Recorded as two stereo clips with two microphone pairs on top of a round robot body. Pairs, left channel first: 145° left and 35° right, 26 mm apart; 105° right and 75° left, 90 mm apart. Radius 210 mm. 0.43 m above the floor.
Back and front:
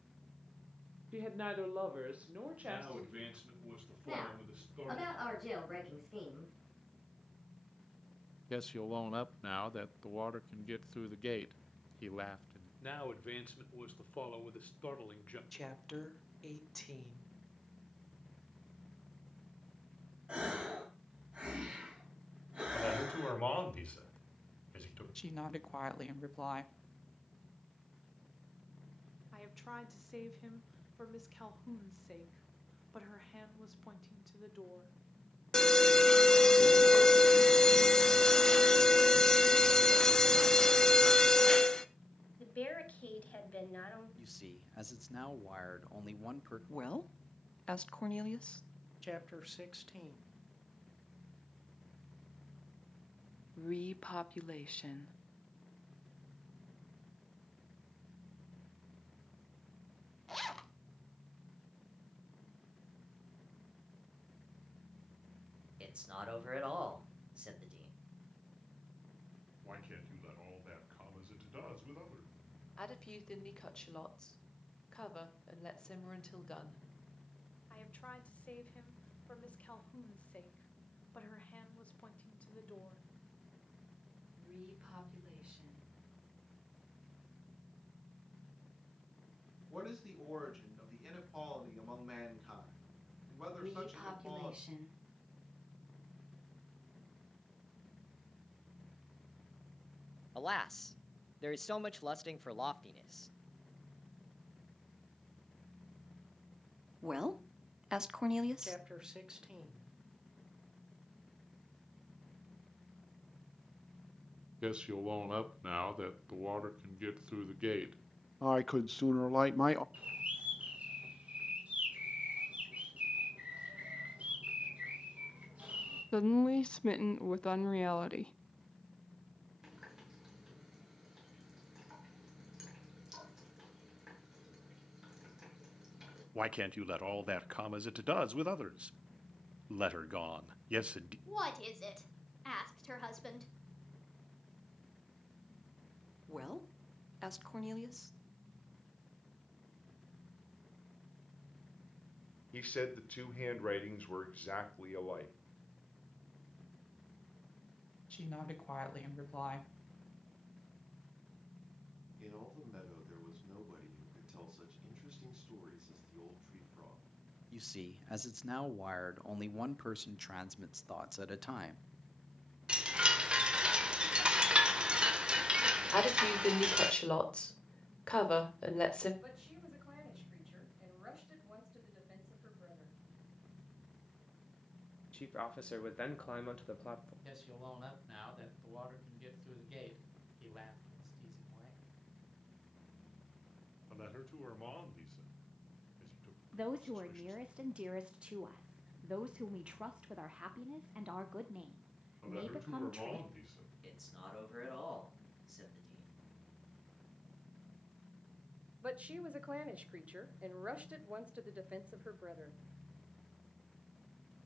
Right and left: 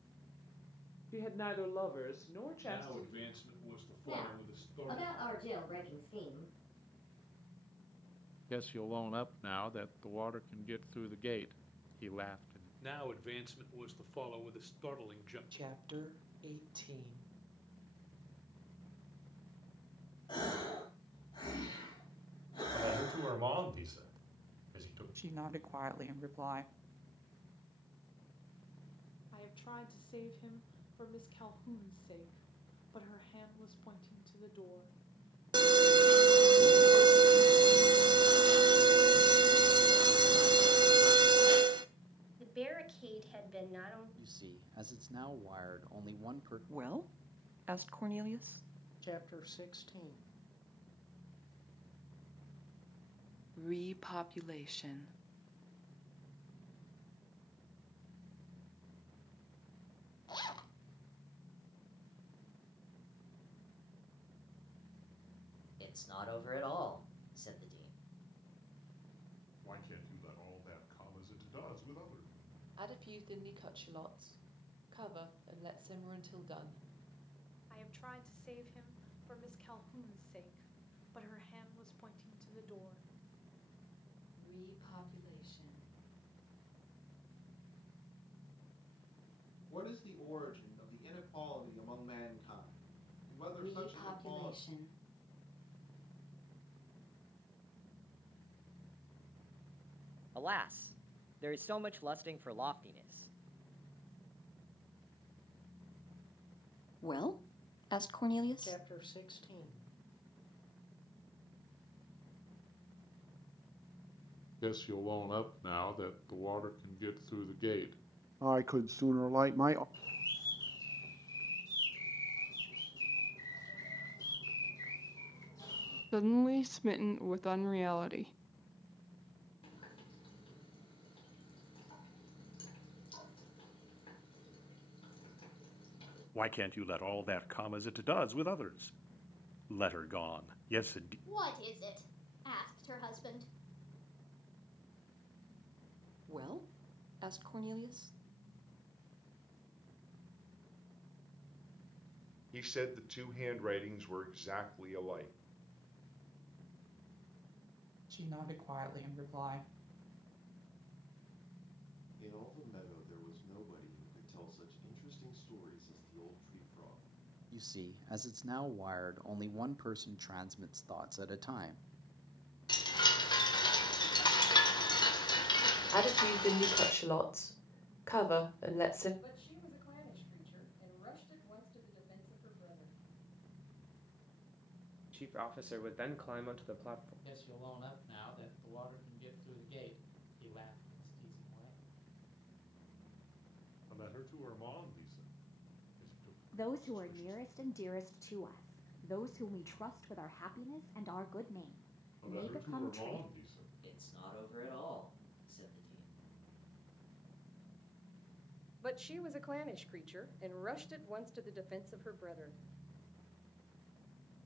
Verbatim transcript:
She had neither lovers nor Now chastity. advancement was to Now, form the start. about our jailbreaking scheme. Guess you'll own up now that the water can get through the gate. He laughed. And Now advancement was to follow with a startling jump. Chapter eighteen. To her mom, he said, as he took. She nodded quietly in reply. I have tried to save him for Miss Calhoun's sake, but her hand was pointing to the door. The barricade had been not only... You see, as it's now wired, only one per... Well? Asked Cornelius. Chapter sixteen. Repopulation. It's not over at all, said the dean. Why can't you let all that come as it does with others? Add a few thinly cut shallots. Cover and let simmer until done. I have tried to save him for Miss Calhoun's sake, but her hand was pointing to the door. Repopulation. What is the origin of the inequality among mankind? And whether such inequality... Alas, there is so much lusting for loftiness. Well? Asked Cornelius. Chapter sixteen. Guess you'll own up now that the water can get through the gate. I could sooner light my... Suddenly smitten with unreality. Why can't you let all that come as it does with others? Let her gone. Yes, indeed. What is it? Asked her husband. Well? Asked Cornelius. He said the two handwritings were exactly alike. She nodded quietly in reply. In all the meadow there was nobody who could tell such interesting stories as the old tree frog. You see, as it's now wired, only one person transmits thoughts at a time. Add a few thinly cut shallots. Cover and let sim... But she was a clannish creature and rushed at once to the defense of her brother. Chief officer would then climb onto the platform. Guess you'll own up now that the water can get through the gate. He laughed in his teasing way. A letter to her mom, he said. Those who are nearest and dearest to us, those whom we trust with our happiness and our good name, may become traitors. It's not over at all, said the dean. But she was a clannish creature and rushed at once to the defense of her brother.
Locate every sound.
1.1 s a woman speaking: 50° right, 1.8 m
2.6 s a man speaking: 80° right, 8 m
4.0 s a woman speaking: 125° right, 7 m
8.5 s a man speaking: 165° right, 0.8 m
12.8 s a man speaking: 165° left, 2.5 m
15.5 s a woman speaking: 65° left, 3 m
20.3 s a gasp: 75° right, 8.5 m
22.7 s a man speaking: 110° left, 5 m
25.1 s a woman speaking: 90° left, 1.5 m
29.3 s a woman speaking: 120° right, 2 m
35.5 s an alarm: 85° left, 1.5 m
42.4 s a woman speaking: 155° left, 3.5 m
44.2 s a man speaking: 55° left, 1.3 m
46.7 s a woman speaking: 130° left, 1.2 m
49.0 s a man speaking: 120° right, 2 m
53.6 s a woman speaking: 165° left, 1.0 m
60.3 s a zipper: 130° right, 1.3 m
65.8 s a man speaking: 75° right, 4 m
69.6 s a man speaking: 65° right, 5 m
72.8 s a woman speaking: 90° left, 2.5 m
77.7 s a woman speaking: 170° left, 2.5 m
84.4 s a woman speaking: 80° right, 7.5 m
89.7 s a man speaking: 110° right, 7 m
93.5 s a woman speaking: 80° right, 5 m
100.3 s a man speaking: 75° left, 0.9 m
107.0 s a woman speaking: 90° right, 1.5 m
108.6 s a man speaking: 90° right, 3 m
114.6 s a man speaking: 75° right, 1.8 m
118.4 s a man speaking: 60° left, 1.0 m
119.9 s a bird: 60° right, 7 m
126.1 s a woman speaking: 160° left, 0.9 m
129.6 s a running tap: 100° right, 7 m
136.3 s a man speaking: 40° right, 1.0 m
141.3 s a woman speaking: 135° right, 3.5 m
146.3 s a woman speaking: 50° left, 1.9 m
152.5 s a man speaking: 155° left, 2.5 m
158.1 s a woman speaking: 115° left, 4 m
162.2 s a man speaking: 90° right, 6.5 m
167.5 s a man speaking: 45° left, 1.2 m
172.7 s a chime: 75° right, 2.5 m
175.9 s a woman speaking: 165° right, 3.5 m
179.2 s a woman speaking: 95° right, 8.5 m
185.1 s a man speaking: 140° left, 1.6 m
187.2 s a man speaking: 105° right, 5 m
193.9 s a man speaking: 135° right, 2.5 m
196.5 s a woman speaking: 60° right, 1.7 m
202.2 s a man speaking: 105° right, 7.5 m
203.8 s a man speaking: 110° right, 8 m
208.8 s a woman speaking: 10° right, 2 m